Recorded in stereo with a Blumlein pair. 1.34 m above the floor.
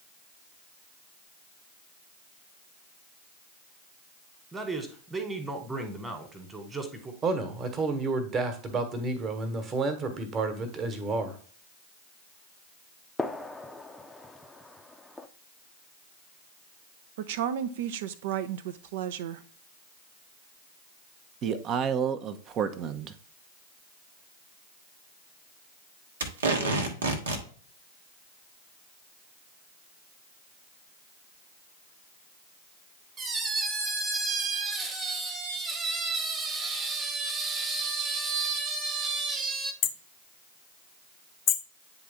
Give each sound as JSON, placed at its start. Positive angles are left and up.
{"t": 4.5, "sound": "a man speaking", "azimuth_deg": -15, "distance_m": 1.6}
{"t": 7.2, "sound": "a man speaking", "azimuth_deg": -25, "distance_m": 1.4}
{"t": 13.2, "sound": "a gunshot", "azimuth_deg": 5, "distance_m": 0.7}
{"t": 17.2, "sound": "a woman speaking", "azimuth_deg": -55, "distance_m": 0.7}
{"t": 21.4, "sound": "a man speaking", "azimuth_deg": -30, "distance_m": 0.7}
{"t": 26.2, "sound": "tape being pulled", "azimuth_deg": -65, "distance_m": 1.2}
{"t": 33.2, "sound": "a squeak", "azimuth_deg": -25, "distance_m": 1.3}
{"t": 39.8, "sound": "hammering", "azimuth_deg": 30, "distance_m": 0.7}